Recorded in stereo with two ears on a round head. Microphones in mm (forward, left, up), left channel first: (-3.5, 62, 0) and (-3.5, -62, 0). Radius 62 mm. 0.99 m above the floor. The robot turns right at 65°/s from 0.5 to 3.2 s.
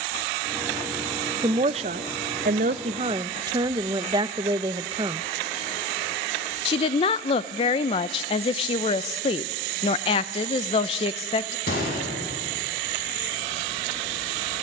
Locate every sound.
1.4 s a woman speaking: 145° right, 0.6 m; by 5.2 s 30° right, 0.6 m
6.7 s a woman speaking: 40° left (ahead or behind), 0.6 m
11.7 s a gunshot: 70° left (ahead or behind), 6.5 m